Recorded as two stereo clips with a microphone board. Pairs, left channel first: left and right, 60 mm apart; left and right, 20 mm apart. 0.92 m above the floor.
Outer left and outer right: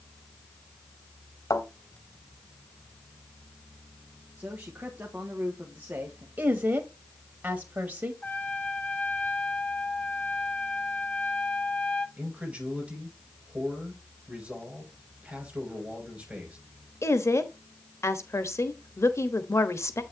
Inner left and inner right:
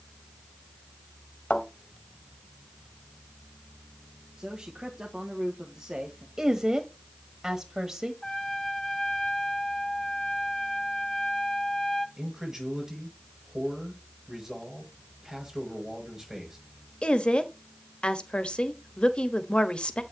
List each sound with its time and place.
1.5 s a thud: 85° left, 2.5 m
4.4 s a man speaking: 30° right (ahead or behind), 1.2 m
6.4 s a woman speaking: 40° right (ahead or behind), 1.2 m
8.2 s a trumpet: 20° left (ahead or behind), 1.0 m
12.2 s a man speaking: 25° right (ahead or behind), 7 m
17.0 s a woman speaking: 50° left (ahead or behind), 1.1 m